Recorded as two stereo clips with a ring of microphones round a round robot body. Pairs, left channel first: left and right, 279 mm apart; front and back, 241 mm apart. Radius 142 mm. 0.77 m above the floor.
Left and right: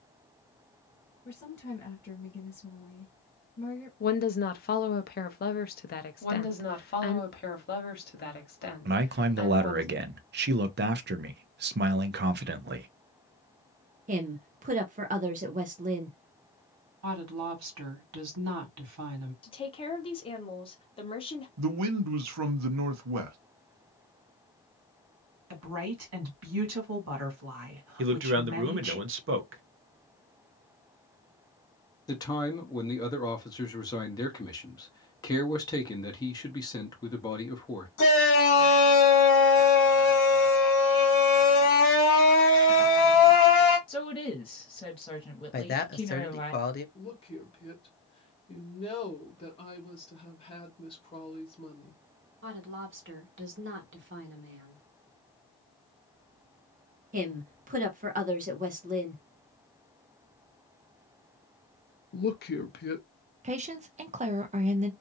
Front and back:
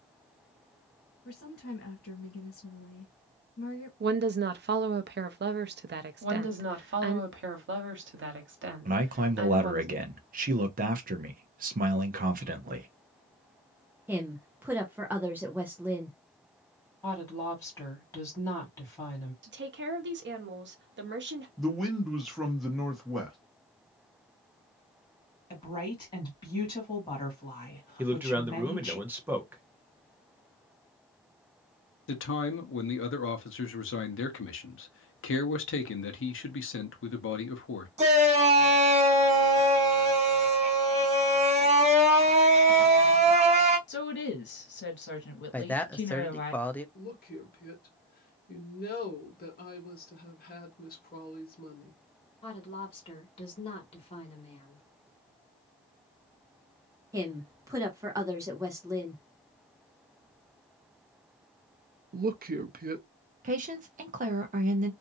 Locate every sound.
1.2 s a woman speaking: 30° left, 1.5 m
4.0 s a woman speaking: 140° left, 0.6 m
6.2 s a woman speaking: 145° left, 1.2 m
8.8 s a man speaking: 135° right, 0.5 m
14.1 s a woman speaking: 105° right, 0.5 m
17.0 s a woman speaking: 80° right, 1.5 m
19.4 s a woman speaking: 155° left, 1.0 m
21.6 s a man speaking: 90° right, 0.8 m
25.5 s a woman speaking: 70° right, 1.7 m
28.0 s a man speaking: 100° right, 0.6 m
32.1 s a man speaking: 15° left, 0.8 m
38.0 s a shout: 120° left, 1.5 m
43.9 s a woman speaking: 25° left, 1.6 m
45.5 s a man speaking: 80° left, 0.6 m
47.0 s a woman speaking: 25° left, 1.2 m
52.4 s a woman speaking: 60° right, 1.4 m
57.1 s a woman speaking: 115° right, 0.9 m
62.1 s a woman speaking: 135° left, 0.6 m
63.4 s a woman speaking: 140° right, 0.6 m